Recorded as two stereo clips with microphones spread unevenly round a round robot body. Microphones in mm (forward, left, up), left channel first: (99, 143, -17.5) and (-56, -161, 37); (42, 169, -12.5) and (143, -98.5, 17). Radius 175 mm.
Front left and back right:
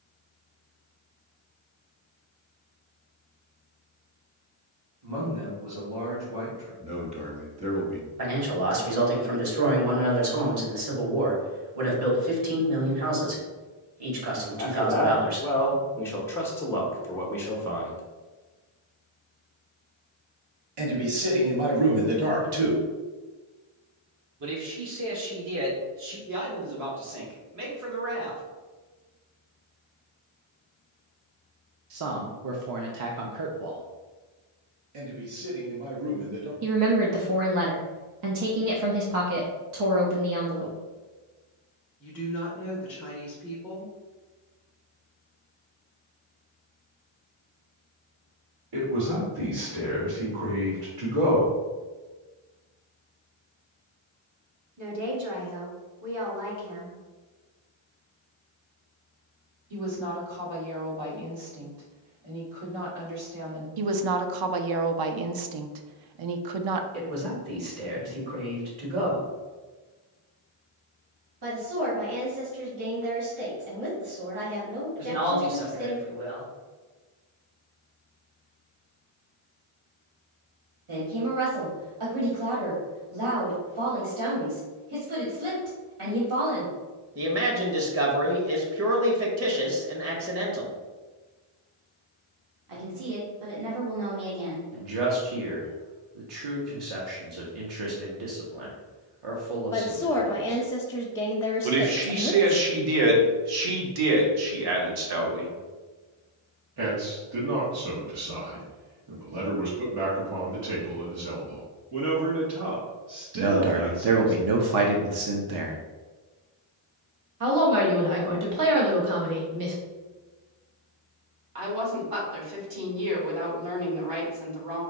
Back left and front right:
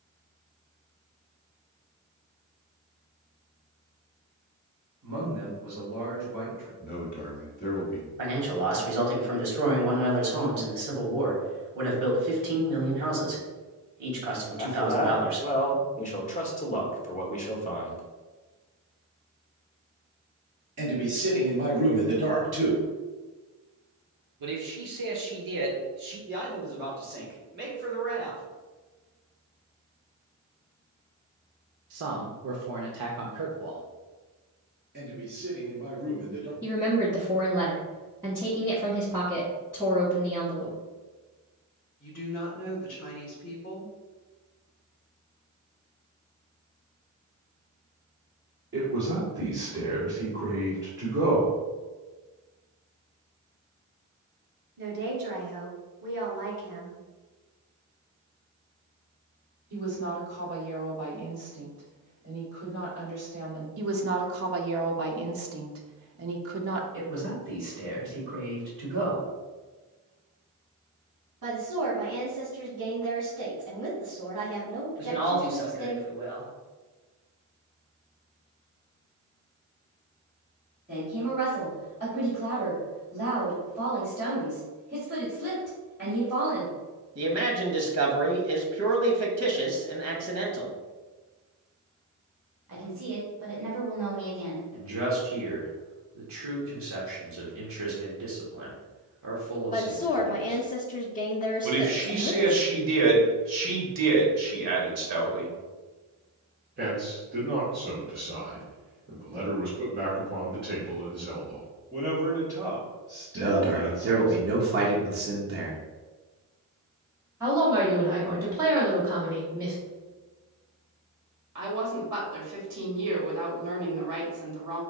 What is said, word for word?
Financial loss resulting from destroying one another's homes in the Civil War would have built fifteen million houses, each costing After that, two thousand dollars. well, we shall trust to luck for what we shall find. And to be sitting in my room in the dark, too. The island is about to sink. Make for the raft. Some were for an attack on Kirkwall. And to be sitting in my room in the dark. He remembered the foreign letter, and taking it from his pocket, tore open the envelope. You do not know the Chinese people? It was up these stairs he craved to go. No danger, I hope. We all like him. He was not a caballero by instinct, and he could not understand the He was not a caballero by instinct, and he could not It was up these stairs he craved to go. By the sword my ancestors gained their estates, and with the sword I have no We can all do some good if we will. Then came a rustle, a gritty clatter, loud, falling stones. His foot had slipped, and he had fallen. The imagined discovery is purely fictitious and accidental. I can see it, but it never will know me again. And just here, the true conceptions of interest and discipline are full of By the sword my ancestors gained their estates. But if she says she did, she did, she added stoutly. Hence did not so decide, and the letter was put back upon the table at his elbow. When over in a tub, still No, darling, there will be no fighting with sin there. How long are you and I going to play our little comedy, Miss? I wasn't butler fifteen year without learning the rights and the wrongs.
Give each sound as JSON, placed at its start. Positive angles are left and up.
{"t": 5.0, "sound": "a man speaking", "azimuth_deg": -105, "distance_m": 1.5}
{"t": 6.8, "sound": "a man speaking", "azimuth_deg": 170, "distance_m": 0.9}
{"t": 8.2, "sound": "a man speaking", "azimuth_deg": -90, "distance_m": 1.8}
{"t": 14.6, "sound": "a man speaking", "azimuth_deg": 120, "distance_m": 0.9}
{"t": 20.8, "sound": "a man speaking", "azimuth_deg": -140, "distance_m": 1.7}
{"t": 24.4, "sound": "a man speaking", "azimuth_deg": -75, "distance_m": 1.9}
{"t": 26.3, "sound": "a man speaking", "azimuth_deg": -115, "distance_m": 1.1}
{"t": 31.9, "sound": "a man speaking", "azimuth_deg": -85, "distance_m": 0.6}
{"t": 34.9, "sound": "a man speaking", "azimuth_deg": -135, "distance_m": 0.9}
{"t": 36.6, "sound": "a woman speaking", "azimuth_deg": -150, "distance_m": 0.6}
{"t": 42.0, "sound": "a woman speaking", "azimuth_deg": 135, "distance_m": 0.9}
{"t": 48.7, "sound": "a man speaking", "azimuth_deg": -130, "distance_m": 1.5}
{"t": 54.8, "sound": "a woman speaking", "azimuth_deg": -75, "distance_m": 1.8}
{"t": 59.7, "sound": "a woman speaking", "azimuth_deg": -115, "distance_m": 1.8}
{"t": 63.8, "sound": "a woman speaking", "azimuth_deg": -110, "distance_m": 0.6}
{"t": 66.9, "sound": "a man speaking", "azimuth_deg": -130, "distance_m": 1.9}
{"t": 71.4, "sound": "a woman speaking", "azimuth_deg": -85, "distance_m": 1.8}
{"t": 75.0, "sound": "a man speaking", "azimuth_deg": -100, "distance_m": 1.6}
{"t": 80.9, "sound": "a woman speaking", "azimuth_deg": -145, "distance_m": 1.6}
{"t": 87.2, "sound": "a man speaking", "azimuth_deg": -70, "distance_m": 1.1}
{"t": 92.7, "sound": "a woman speaking", "azimuth_deg": -95, "distance_m": 1.1}
{"t": 94.7, "sound": "a man speaking", "azimuth_deg": -105, "distance_m": 1.0}
{"t": 99.7, "sound": "a woman speaking", "azimuth_deg": 125, "distance_m": 0.5}
{"t": 101.6, "sound": "a man speaking", "azimuth_deg": -95, "distance_m": 1.3}
{"t": 106.8, "sound": "a man speaking", "azimuth_deg": -125, "distance_m": 1.2}
{"t": 111.9, "sound": "a man speaking", "azimuth_deg": -155, "distance_m": 1.0}
{"t": 113.3, "sound": "a man speaking", "azimuth_deg": -105, "distance_m": 0.5}
{"t": 117.4, "sound": "a woman speaking", "azimuth_deg": -155, "distance_m": 1.4}
{"t": 121.5, "sound": "a woman speaking", "azimuth_deg": -100, "distance_m": 1.8}